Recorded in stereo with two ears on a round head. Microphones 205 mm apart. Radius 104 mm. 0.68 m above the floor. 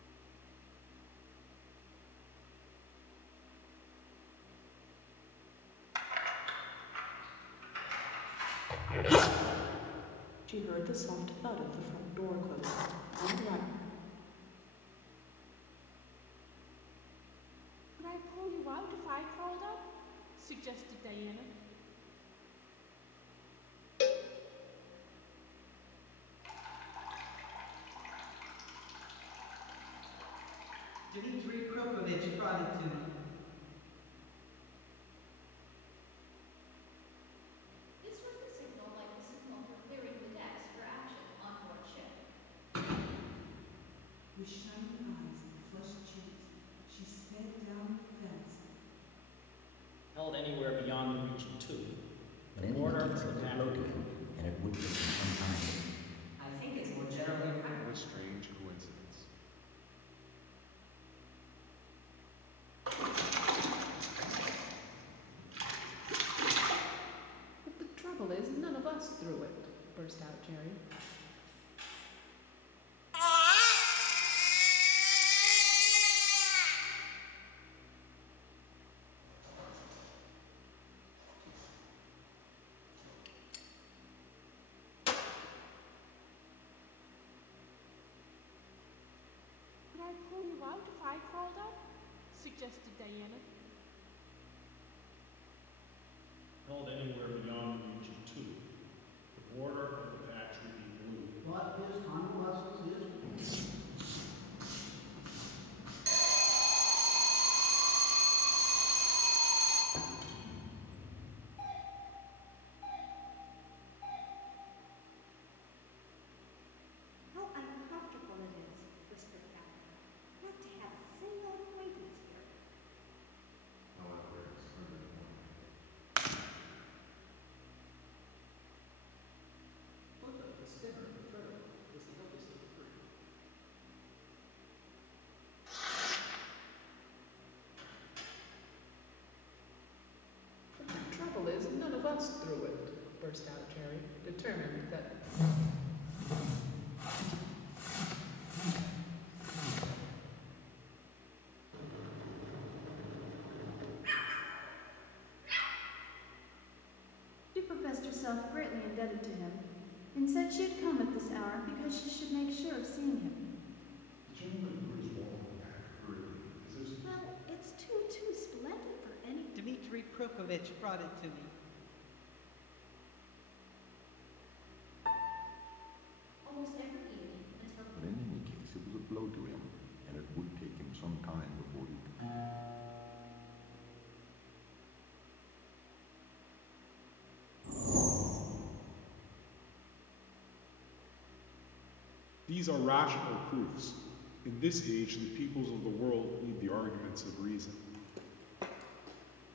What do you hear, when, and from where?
6.0 s keys jangling: 15° right (ahead or behind), 0.5 m; by 8.6 s 70° right (ahead or behind), 3 m
8.7 s a zipper: centre (ahead or behind), 0.5 m
10.5 s a woman speaking: 25° left (ahead or behind), 1.3 m
12.6 s writing: 50° left (ahead or behind), 0.6 m
18.0 s a woman speaking: 15° right (ahead or behind), 0.7 m
24.0 s a cowbell: 50° left (ahead or behind), 0.6 m
26.4 s dripping: centre (ahead or behind), 2.5 m
31.1 s a man speaking: 70° right (ahead or behind), 3 m
38.0 s a woman speaking: 30° right (ahead or behind), 2.5 m
42.7 s a thud: 60° right (ahead or behind), 1.3 m
44.4 s a woman speaking: 50° right (ahead or behind), 4.5 m
50.1 s a man speaking: 20° left (ahead or behind), 1.4 m
52.5 s a man speaking: 45° left (ahead or behind), 1.2 m
54.7 s tearing paper: 5° left (ahead or behind), 3 m
56.4 s a man speaking: 55° right (ahead or behind), 4.5 m
57.8 s a man speaking: 20° right (ahead or behind), 0.7 m
62.9 s a splash: 65° right (ahead or behind), 0.8 m
67.7 s a woman speaking: 5° right (ahead or behind), 0.7 m
70.9 s keys jangling: 50° right (ahead or behind), 2.5 m
73.1 s a baby crying: 50° left (ahead or behind), 0.9 m
79.2 s a squeak: 85° right, 3.5 m
83.2 s a gunshot: 25° left (ahead or behind), 0.8 m
89.9 s a woman speaking: 15° right (ahead or behind), 0.5 m
96.7 s a man speaking: 25° right (ahead or behind), 1.2 m
101.4 s a man speaking: 65° right (ahead or behind), 2.5 m
103.2 s footsteps: 10° left (ahead or behind), 0.7 m; by 106.0 s 80° right, 3.5 m
106.1 s an alarm: 50° right (ahead or behind), 1.0 m
109.9 s a drawer: 15° left (ahead or behind), 1.9 m
111.6 s a doorbell: 20° left (ahead or behind), 3.5 m
117.3 s a woman speaking: 30° right (ahead or behind), 1.2 m
124.0 s a man speaking: 40° right (ahead or behind), 1.9 m
126.2 s chewing: 60° right (ahead or behind), 0.5 m
130.2 s a man speaking: 25° right (ahead or behind), 1.4 m
135.7 s tearing paper: centre (ahead or behind), 1.1 m
137.8 s a microwave: 80° right, 4 m
140.8 s a woman speaking: 10° left (ahead or behind), 2 m
145.2 s a whoosh: 10° left (ahead or behind), 0.9 m
151.7 s boiling: 55° right (ahead or behind), 0.9 m
154.0 s an explosion: 40° right (ahead or behind), 1.1 m
157.6 s a woman speaking: 10° left (ahead or behind), 1.5 m
164.3 s a man speaking: 20° right (ahead or behind), 3.5 m
167.0 s a woman speaking: 55° left (ahead or behind), 0.9 m
169.6 s a man speaking: 30° left (ahead or behind), 0.7 m
175.1 s a piano: 50° right (ahead or behind), 0.6 m
176.4 s a woman speaking: 20° right (ahead or behind), 3 m
177.9 s a man speaking: 5° right (ahead or behind), 0.7 m
182.2 s a guitar: 60° right (ahead or behind), 1.8 m
187.6 s a whoosh: 45° right (ahead or behind), 1.1 m
192.5 s a man speaking: 35° left (ahead or behind), 0.7 m
197.9 s footsteps: 30° right (ahead or behind), 0.7 m; by 199.2 s 10° right (ahead or behind), 1.6 m